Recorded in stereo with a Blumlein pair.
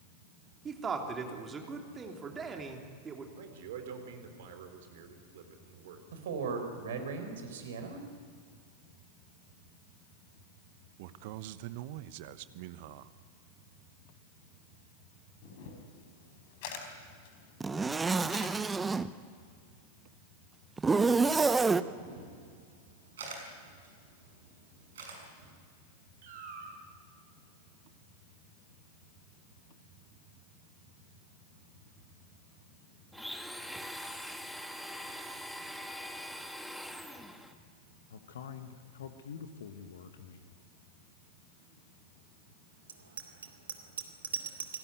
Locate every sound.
0.7 s a man speaking: 20° right, 3.5 m
3.4 s a man speaking: 55° right, 4 m
6.1 s a man speaking: 60° right, 4.5 m
11.0 s a man speaking: 50° right, 1.1 m
15.4 s a camera shutter: 50° left, 4.5 m
17.6 s a zipper: 15° right, 0.9 m
21.9 s a camera shutter: 65° right, 6.5 m
26.2 s a cat meowing: 55° right, 6 m
33.1 s a blender: straight ahead, 1.7 m
38.1 s a man speaking: 65° left, 1.6 m
42.9 s a bicycle bell: 70° right, 2.5 m